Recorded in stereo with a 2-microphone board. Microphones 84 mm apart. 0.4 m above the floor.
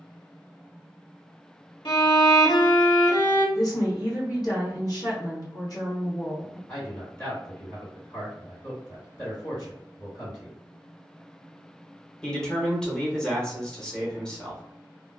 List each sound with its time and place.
1.9 s a violin: 60° left (ahead or behind), 0.7 m
3.5 s a woman speaking: 50° left (ahead or behind), 1.1 m
6.7 s a man speaking: 50° left (ahead or behind), 1.7 m
12.2 s a man speaking: 10° left (ahead or behind), 0.9 m